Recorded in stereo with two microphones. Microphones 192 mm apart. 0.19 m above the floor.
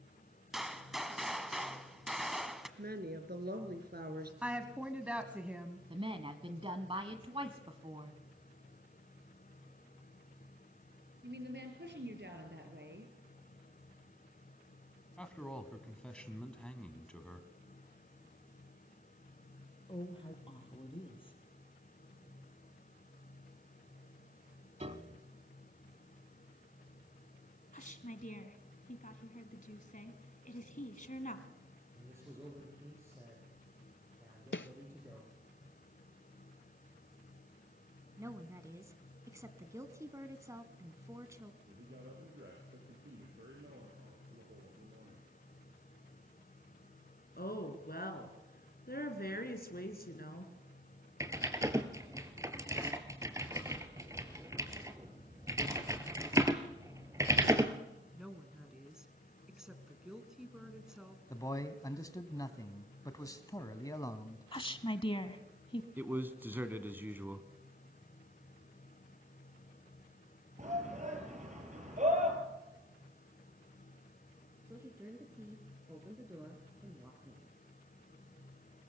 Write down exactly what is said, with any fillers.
Many of the lovely flowers I have pointed out to him. The men have been done by it twice before. You mean the man pushing you down in that way? After all, her confession meant hanging to her. Oh, how awful it is. Hush, my dear. You thought you heard the Jew say, "It is he, sure enough." When this was over, the priest said, "Now get ready to go." No one, that is, except the guilty bird itself and four children. We got up and dressed, but continued very melancholy for the whole of the morning. Oh, well, there are various ways, you know. No one, that is, except the guilty bird itself. The boy understood nothing, but was thoroughly alarmed. Hush, my dear. He... It was deserted as usual. So he turned the key, opened the door, and walked in.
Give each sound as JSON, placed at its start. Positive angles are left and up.
{"t": 0.5, "sound": "a gunshot", "side_deg": 0, "distance_m": 1.4}
{"t": 2.8, "sound": "a woman speaking", "side_deg": -55, "distance_m": 2.5}
{"t": 4.4, "sound": "a woman speaking", "side_deg": -5, "distance_m": 1.2}
{"t": 5.9, "sound": "a woman speaking", "side_deg": -30, "distance_m": 1.2}
{"t": 11.2, "sound": "a woman speaking", "side_deg": -65, "distance_m": 4.0}
{"t": 15.2, "sound": "a man speaking", "side_deg": 5, "distance_m": 1.4}
{"t": 19.9, "sound": "a woman speaking", "side_deg": 25, "distance_m": 4.5}
{"t": 24.8, "sound": "a piano", "side_deg": -35, "distance_m": 1.0}
{"t": 27.7, "sound": "a woman speaking", "side_deg": 45, "distance_m": 1.7}
{"t": 31.9, "sound": "a man speaking", "side_deg": -15, "distance_m": 5.0}
{"t": 34.5, "sound": "a snare drum", "side_deg": 75, "distance_m": 0.5}
{"t": 38.2, "sound": "a woman speaking", "side_deg": -15, "distance_m": 1.3}
{"t": 41.7, "sound": "a man speaking", "side_deg": -65, "distance_m": 5.0}
{"t": 47.4, "sound": "a woman speaking", "side_deg": 55, "distance_m": 2.5}
{"t": 51.2, "sound": "typing on a keyboard", "side_deg": -15, "distance_m": 1.3}
{"t": 58.1, "sound": "a woman speaking", "side_deg": -5, "distance_m": 2.0}
{"t": 61.3, "sound": "a man speaking", "side_deg": 20, "distance_m": 1.2}
{"t": 64.5, "sound": "a woman speaking", "side_deg": 30, "distance_m": 1.2}
{"t": 66.0, "sound": "a man speaking", "side_deg": -10, "distance_m": 1.3}
{"t": 70.6, "sound": "a shout", "side_deg": -40, "distance_m": 4.5}
{"t": 74.7, "sound": "a woman speaking", "side_deg": -15, "distance_m": 2.5}